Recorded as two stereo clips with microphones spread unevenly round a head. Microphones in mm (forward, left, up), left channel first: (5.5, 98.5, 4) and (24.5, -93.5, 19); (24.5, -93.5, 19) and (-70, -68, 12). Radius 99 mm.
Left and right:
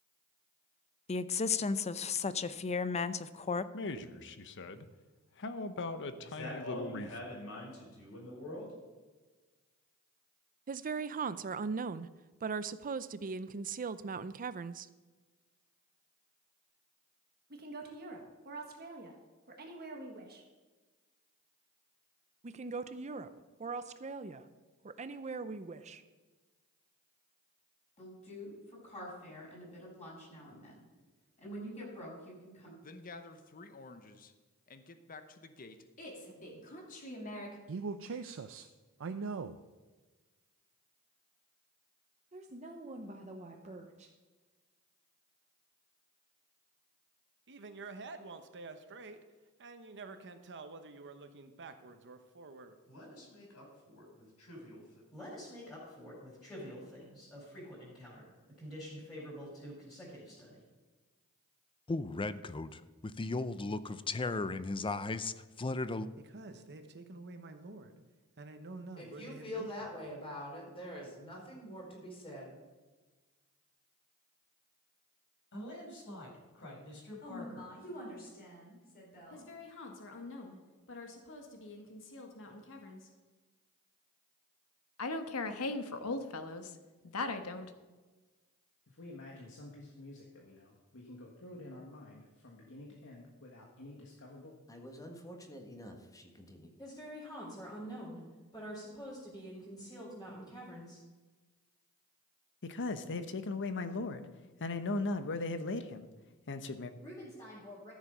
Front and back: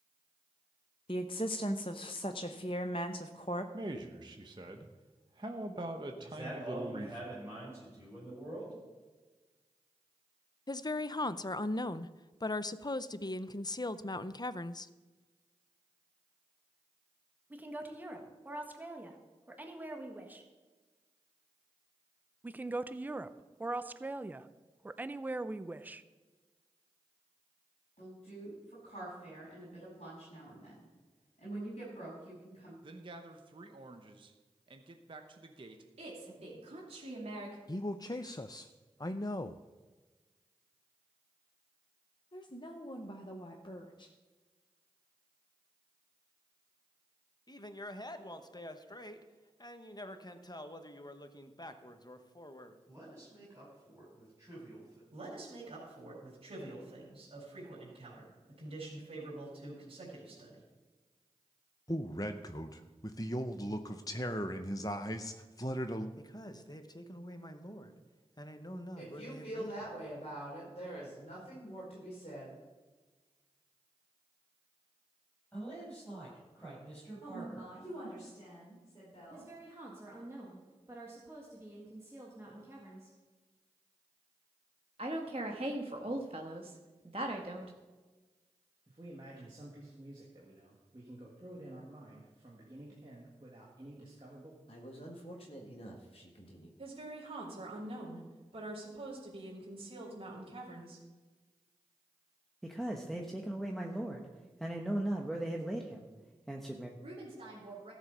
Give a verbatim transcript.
The existence of such a fear meant, of course. Major, she said. How about a Is that tiny all little you have in refill? mind to do in the world? His very haunts are unknown, but are supposed to be in concealed mountain caverns. We can go to Europe or Australia or anywhere we wish. We can go to Europe or Australia or anywhere we wish. Will do for car fare and a bit of lunch now and then. And when you get broke, you can come. Then gather three oranges and get back to the gate. It's a big country, America. He will chase us. I know. There's no one by the white birch. Even your head won't stay up straight, and you never can tell whether you are looking backwards or forward. Let us make up for it with trivial things. Let us make up for it with trivial things of frequent encounter, a condition favorable to consecutive study. Poor Redcoat, with the old look of terror in his eyes, fluttered a... Because they have taken away my lord, and I know not... If you feel that way about it, there is nothing more to be said. A landslide, cried Mister Parker. Oh, God, you understand, said Belle. His very haunts are unknown, but are supposed to be in concealed mountain caverns. I don't care a hang for old fellows. That I don't. If we imagine some piece of music that we know, we can go through it in our mind from beginning to end without any discoverable... I was unfortunate enough, she continued. His very haunts are unknown, but are supposed to be in concealed mountain caverns. Because they have taken away my lord, and I know not where they have laid him, answered Mary. Rubinstein wore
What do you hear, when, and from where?
1.1 s a woman speaking: 40° left, 0.6 m
3.7 s a man speaking: 115° left, 0.9 m
6.2 s a man speaking: 85° left, 7 m
10.7 s a woman speaking: 50° right, 0.5 m
17.5 s a woman speaking: 125° right, 1.8 m
22.4 s a woman speaking: 130° right, 0.6 m
28.0 s a woman speaking: 40° left, 6 m
32.8 s a man speaking: 135° left, 0.9 m
36.0 s a woman speaking: 145° left, 3 m
37.7 s a man speaking: 70° right, 0.5 m
42.3 s a woman speaking: 35° right, 1.0 m
47.5 s a man speaking: 60° right, 1.1 m
52.9 s a man speaking: 85° left, 7 m
55.1 s a man speaking: straight behind, 4.5 m
61.9 s a man speaking: 40° left, 0.5 m
66.2 s a man speaking: 60° right, 1.2 m
69.0 s a woman speaking: 35° left, 4.5 m
75.5 s a man speaking: 65° left, 6 m
77.2 s a woman speaking: 55° left, 4.5 m
79.3 s a woman speaking: 95° left, 1.6 m
85.0 s a woman speaking: 110° left, 1.1 m
88.9 s a man speaking: 110° left, 1.6 m
94.7 s a man speaking: 25° left, 1.7 m
96.8 s a woman speaking: 170° left, 4 m
102.6 s a man speaking: 75° left, 0.9 m
107.0 s a woman speaking: 170° left, 3.5 m